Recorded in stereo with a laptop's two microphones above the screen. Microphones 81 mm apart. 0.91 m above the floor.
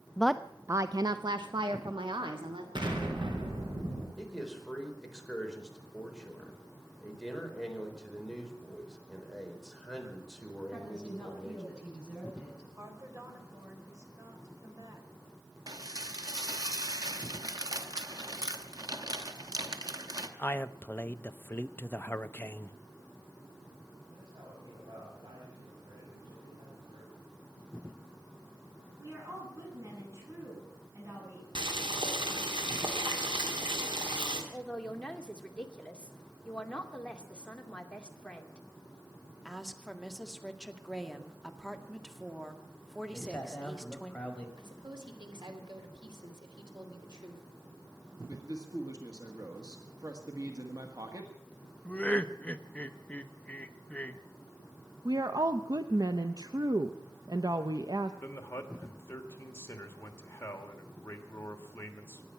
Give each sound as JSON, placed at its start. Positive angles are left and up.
{"t": 0.2, "sound": "a woman speaking", "side_deg": 10, "distance_m": 0.5}
{"t": 2.8, "sound": "an explosion", "side_deg": -70, "distance_m": 3.0}
{"t": 4.2, "sound": "a man speaking", "side_deg": 5, "distance_m": 4.5}
{"t": 10.7, "sound": "a woman speaking", "side_deg": -5, "distance_m": 8.5}
{"t": 12.8, "sound": "a woman speaking", "side_deg": -40, "distance_m": 3.5}
{"t": 15.7, "sound": "dishes clattering", "side_deg": -50, "distance_m": 1.0}
{"t": 20.4, "sound": "a man speaking", "side_deg": 25, "distance_m": 0.6}
{"t": 24.1, "sound": "a man speaking", "side_deg": -80, "distance_m": 6.5}
{"t": 29.0, "sound": "a woman speaking", "side_deg": -35, "distance_m": 8.0}
{"t": 31.6, "sound": "boiling", "side_deg": -80, "distance_m": 2.0}
{"t": 34.5, "sound": "a man speaking", "side_deg": 15, "distance_m": 2.5}
{"t": 39.5, "sound": "a woman speaking", "side_deg": 0, "distance_m": 1.9}
{"t": 43.1, "sound": "a man speaking", "side_deg": 15, "distance_m": 4.0}
{"t": 44.6, "sound": "a woman speaking", "side_deg": -70, "distance_m": 2.5}
{"t": 48.3, "sound": "a man speaking", "side_deg": -50, "distance_m": 1.4}
{"t": 51.9, "sound": "laughter", "side_deg": 15, "distance_m": 1.2}
{"t": 55.0, "sound": "a woman speaking", "side_deg": -55, "distance_m": 0.6}
{"t": 58.2, "sound": "a man speaking", "side_deg": 30, "distance_m": 2.5}